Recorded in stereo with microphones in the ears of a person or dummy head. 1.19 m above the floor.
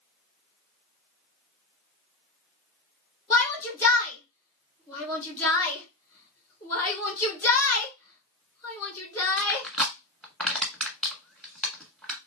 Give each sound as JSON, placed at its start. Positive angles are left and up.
{"t": 3.3, "sound": "a shout", "side_deg": 10, "distance_m": 2.0}
{"t": 9.4, "sound": "crushing", "side_deg": 5, "distance_m": 1.7}